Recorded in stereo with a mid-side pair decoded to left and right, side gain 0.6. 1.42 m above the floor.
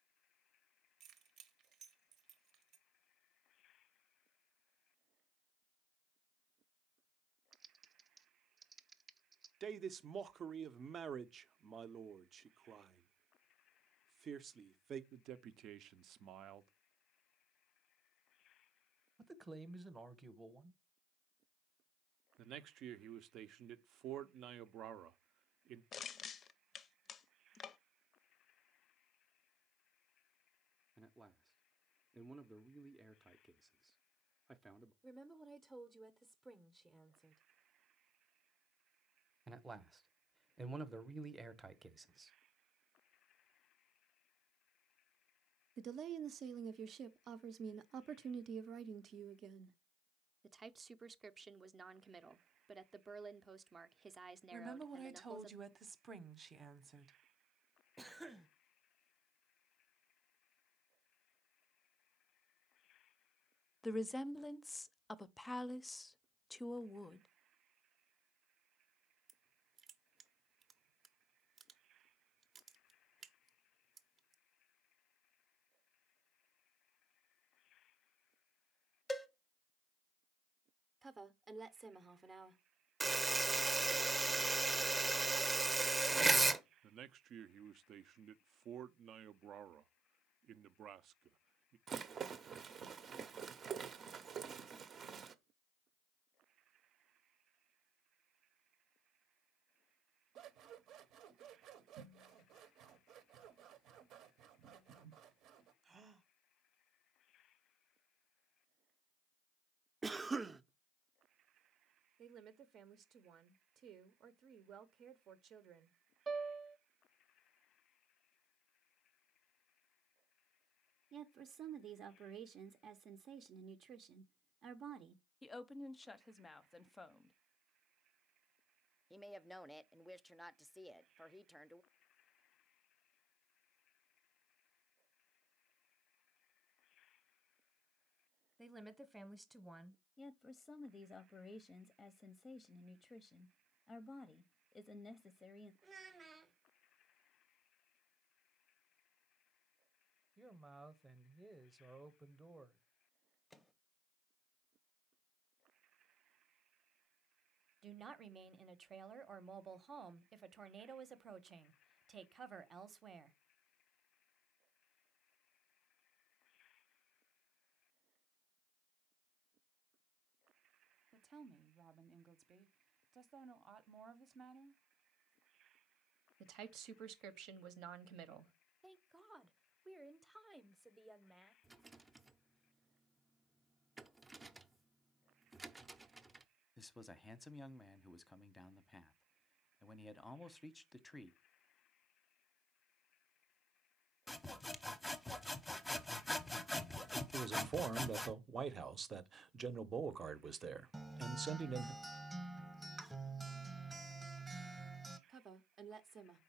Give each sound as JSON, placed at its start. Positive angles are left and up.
{"t": 1.0, "sound": "keys jangling", "azimuth_deg": -60, "distance_m": 0.9}
{"t": 7.5, "sound": "typing on a keyboard", "azimuth_deg": -30, "distance_m": 0.6}
{"t": 9.6, "sound": "a man speaking", "azimuth_deg": -40, "distance_m": 0.6}
{"t": 15.1, "sound": "a man speaking", "azimuth_deg": -60, "distance_m": 0.6}
{"t": 19.2, "sound": "a man speaking", "azimuth_deg": -20, "distance_m": 1.0}
{"t": 22.4, "sound": "a man speaking", "azimuth_deg": -60, "distance_m": 0.6}
{"t": 25.9, "sound": "crushing", "azimuth_deg": 40, "distance_m": 0.5}
{"t": 31.0, "sound": "a man speaking", "azimuth_deg": -15, "distance_m": 0.6}
{"t": 35.0, "sound": "a woman speaking", "azimuth_deg": -15, "distance_m": 0.8}
{"t": 39.5, "sound": "a man speaking", "azimuth_deg": -25, "distance_m": 0.9}
{"t": 45.8, "sound": "a woman speaking", "azimuth_deg": -50, "distance_m": 0.6}
{"t": 50.4, "sound": "a woman speaking", "azimuth_deg": -30, "distance_m": 0.6}
{"t": 54.5, "sound": "a woman speaking", "azimuth_deg": -35, "distance_m": 0.9}
{"t": 58.0, "sound": "a cough", "azimuth_deg": -10, "distance_m": 1.0}
{"t": 63.8, "sound": "a woman speaking", "azimuth_deg": 10, "distance_m": 0.6}
{"t": 69.3, "sound": "crushing", "azimuth_deg": -40, "distance_m": 0.7}
{"t": 79.1, "sound": "a cowbell", "azimuth_deg": 10, "distance_m": 0.7}
{"t": 81.0, "sound": "a woman speaking", "azimuth_deg": -20, "distance_m": 0.7}
{"t": 83.0, "sound": "a buzzer", "azimuth_deg": -20, "distance_m": 0.8}
{"t": 86.8, "sound": "a man speaking", "azimuth_deg": -50, "distance_m": 0.5}
{"t": 91.9, "sound": "a rattle", "azimuth_deg": -40, "distance_m": 0.8}
{"t": 100.3, "sound": "scissors", "azimuth_deg": -60, "distance_m": 0.9}
{"t": 105.8, "sound": "a gasp", "azimuth_deg": -30, "distance_m": 0.9}
{"t": 110.0, "sound": "a cough", "azimuth_deg": -20, "distance_m": 0.6}
{"t": 112.2, "sound": "a woman speaking", "azimuth_deg": -55, "distance_m": 0.7}
{"t": 116.3, "sound": "a piano", "azimuth_deg": -35, "distance_m": 0.5}
{"t": 121.1, "sound": "a woman speaking", "azimuth_deg": -55, "distance_m": 0.7}
{"t": 125.4, "sound": "a woman speaking", "azimuth_deg": 15, "distance_m": 0.7}
{"t": 129.1, "sound": "a woman speaking", "azimuth_deg": 0, "distance_m": 0.6}
{"t": 138.6, "sound": "a woman speaking", "azimuth_deg": -10, "distance_m": 1.1}
{"t": 140.2, "sound": "a woman speaking", "azimuth_deg": 25, "distance_m": 0.6}
{"t": 145.8, "sound": "a child speaking", "azimuth_deg": -30, "distance_m": 0.9}
{"t": 150.4, "sound": "a man speaking", "azimuth_deg": -20, "distance_m": 0.9}
{"t": 153.5, "sound": "a microwave", "azimuth_deg": 5, "distance_m": 0.7}
{"t": 157.8, "sound": "a woman speaking", "azimuth_deg": -40, "distance_m": 0.9}
{"t": 171.1, "sound": "a woman speaking", "azimuth_deg": -40, "distance_m": 0.9}
{"t": 176.4, "sound": "a woman speaking", "azimuth_deg": -70, "distance_m": 1.0}
{"t": 178.8, "sound": "a woman speaking", "azimuth_deg": -10, "distance_m": 0.9}
{"t": 181.6, "sound": "a rattle", "azimuth_deg": -15, "distance_m": 0.7}
{"t": 186.8, "sound": "a man speaking", "azimuth_deg": 10, "distance_m": 0.8}
{"t": 194.3, "sound": "sawing", "azimuth_deg": 5, "distance_m": 0.7}
{"t": 197.3, "sound": "a man speaking", "azimuth_deg": -35, "distance_m": 0.8}
{"t": 200.9, "sound": "a guitar", "azimuth_deg": -15, "distance_m": 1.0}
{"t": 205.3, "sound": "a woman speaking", "azimuth_deg": -45, "distance_m": 0.7}